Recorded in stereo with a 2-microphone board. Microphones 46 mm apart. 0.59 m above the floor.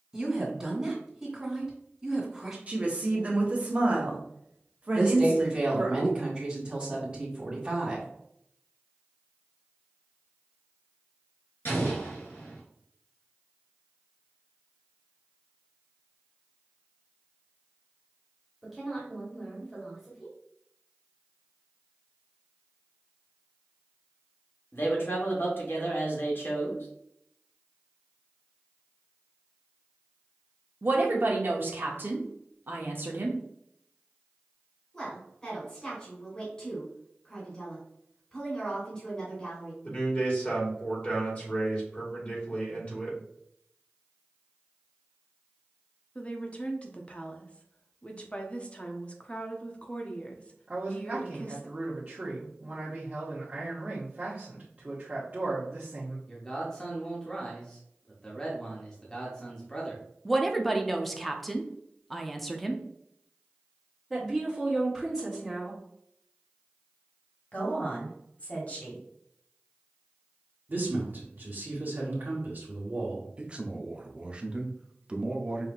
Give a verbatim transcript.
"You have done that?" he cried. "You have crushed—" She received them with a smile. For this day prevailed in many countries until seventeen forty-five. But cannot one learn philosophy? They would travel the boat together as they chose? "What everybody knows, Captain," I answered him. "Well, that old statue will wait too," cried Adela, pulling her off into another gallery. The noonday sun poured down its rays perpendicularly into it. So they returned to the palace, which by this time was crowded with courtiers. I was knocking at the root of a tree when I beheld an iron ring fastened to a trap door of this same— "Your godson won't rise, but the red one is the godson's brother." "What everybody knows, Captain," I answered him. "That beautiful young princess now." "Go on," said she. "This mountain Josephus had encompassed with a wall." "Take some more water, Washington. The more water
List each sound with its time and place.
0.1 s a woman speaking: 10° right (ahead or behind), 2 m
2.7 s a woman speaking: 35° right (ahead or behind), 1.2 m
5.0 s a woman speaking: 25° right (ahead or behind), 1.9 m
11.7 s an explosion: 60° left (ahead or behind), 2 m
18.6 s a woman speaking: centre (ahead or behind), 1.5 m
24.7 s a man speaking: 55° left (ahead or behind), 1.5 m
30.8 s a woman speaking: 55° right (ahead or behind), 1.1 m
34.9 s a woman speaking: 20° left (ahead or behind), 2 m
39.8 s a man speaking: 35° left (ahead or behind), 2 m
46.1 s a woman speaking: 30° left (ahead or behind), 0.8 m
50.7 s a man speaking: 30° right (ahead or behind), 1.1 m
56.3 s a man speaking: 15° left (ahead or behind), 1.1 m
60.2 s a woman speaking: 5° left (ahead or behind), 0.6 m
64.1 s a woman speaking: 10° right (ahead or behind), 1.4 m
67.5 s a woman speaking: 35° left (ahead or behind), 1.6 m
70.7 s a man speaking: 45° right (ahead or behind), 1.9 m
73.4 s a man speaking: 25° right (ahead or behind), 0.8 m